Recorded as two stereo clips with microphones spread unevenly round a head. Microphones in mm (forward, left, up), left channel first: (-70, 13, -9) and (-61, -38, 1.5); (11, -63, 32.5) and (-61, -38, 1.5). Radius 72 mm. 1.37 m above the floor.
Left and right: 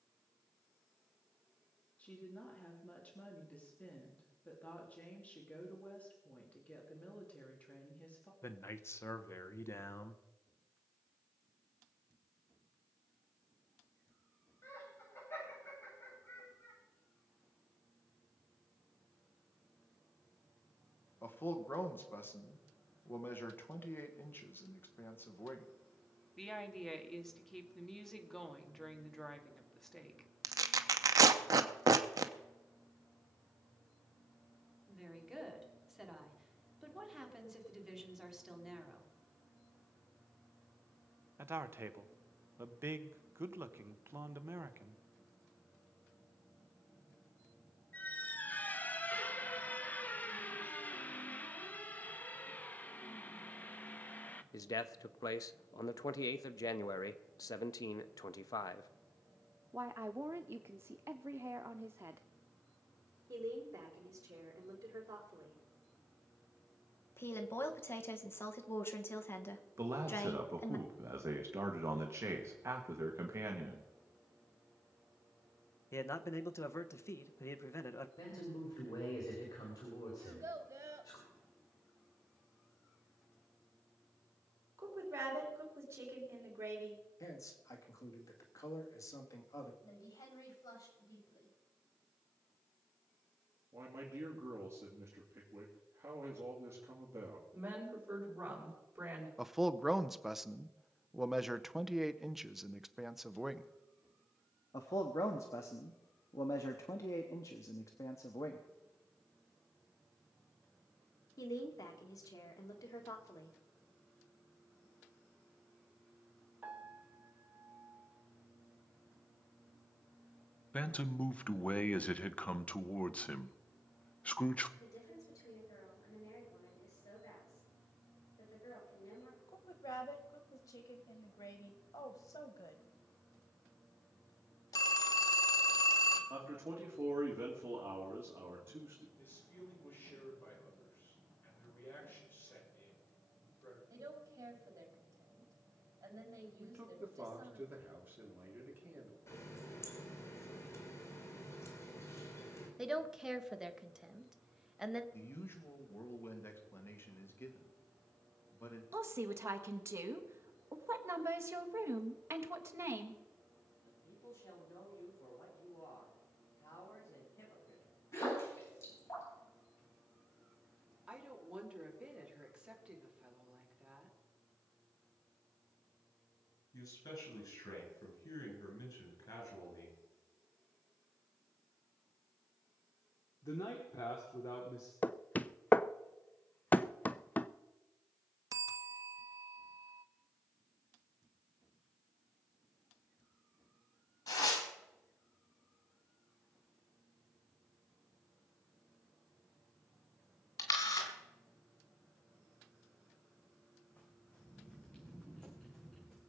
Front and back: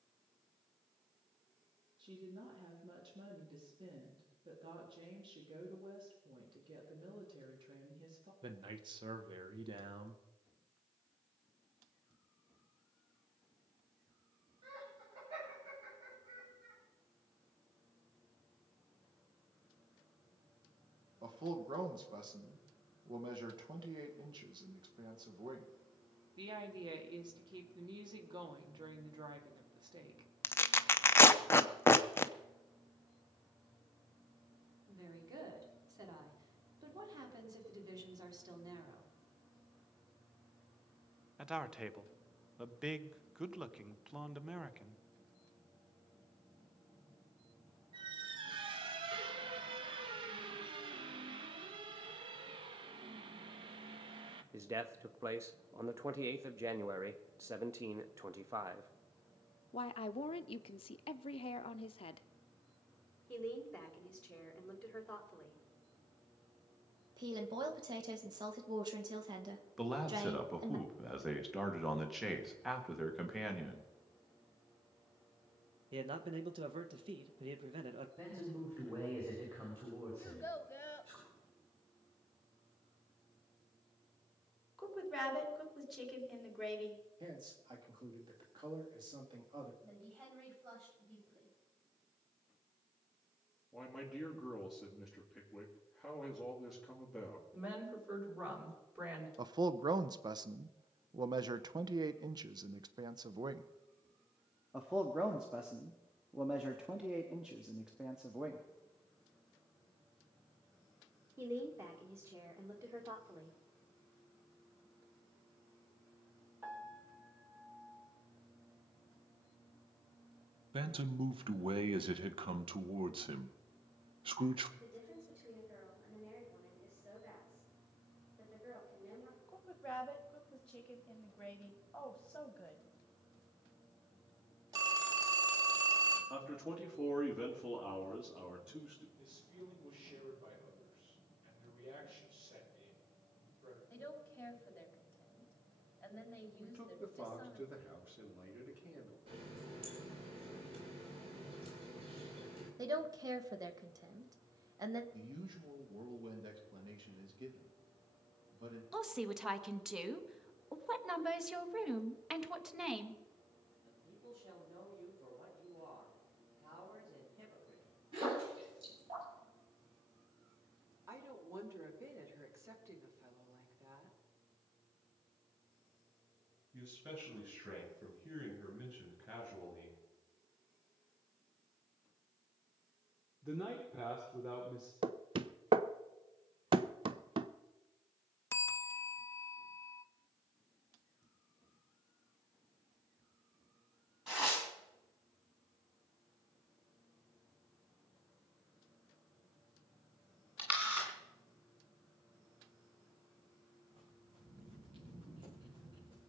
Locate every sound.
2.0 s a woman speaking: 160° left, 3 m
8.4 s a man speaking: 135° left, 1.0 m
14.6 s laughter: 140° left, 9 m
21.2 s a man speaking: 145° left, 1.6 m
26.4 s a woman speaking: 175° right, 2 m
30.4 s tearing paper: 80° right, 0.7 m
34.9 s a woman speaking: 160° right, 3 m
41.4 s a man speaking: 125° right, 1.0 m
47.9 s a squeak: 150° left, 0.7 m
54.5 s a man speaking: 95° left, 0.5 m
59.7 s a woman speaking: 15° right, 0.5 m
63.3 s a woman speaking: 95° right, 3.5 m
67.2 s a woman speaking: 135° left, 1.6 m
69.8 s a man speaking: 115° right, 1.5 m
75.9 s a man speaking: 135° left, 1.0 m
78.2 s a man speaking: 90° left, 3 m
80.2 s a child speaking: 70° right, 1.6 m
84.8 s a woman speaking: 110° right, 4 m
87.2 s a man speaking: 115° left, 2.5 m
89.8 s a woman speaking: 95° left, 6 m
93.7 s a man speaking: 115° right, 3 m
97.5 s a woman speaking: 135° right, 5 m
99.4 s a man speaking: 165° right, 0.7 m
104.7 s a man speaking: 85° left, 0.9 m
111.4 s a woman speaking: 95° left, 1.9 m
116.6 s a piano: 135° right, 3.5 m
120.7 s a man speaking: 170° left, 0.9 m
124.8 s a woman speaking: 90° left, 7.5 m
129.5 s a woman speaking: 65° left, 1.5 m
134.7 s a phone ringing: 90° left, 0.9 m
136.3 s a man speaking: 120° right, 2.5 m
139.2 s a man speaking: 145° left, 7.5 m
143.9 s a woman speaking: 90° right, 4 m
146.6 s a man speaking: 135° right, 3 m
149.3 s a running tap: 135° left, 3 m
152.8 s a woman speaking: 160° right, 1.5 m
155.1 s a man speaking: 140° left, 2 m
158.9 s a woman speaking: 115° right, 1.7 m
163.8 s a man speaking: 125° left, 9 m
168.1 s a splash: 130° left, 9 m
171.1 s a woman speaking: 150° right, 4 m
176.7 s a man speaking: 90° left, 7.5 m
183.4 s a man speaking: 85° left, 1.4 m
185.0 s knocking: 160° left, 0.5 m
188.5 s a bell: 85° right, 0.7 m
194.3 s tearing paper: 75° left, 2 m
200.6 s a camera shutter: 70° left, 2 m
203.9 s footsteps: 160° left, 4.5 m; by 206.2 s 175° right, 6.5 m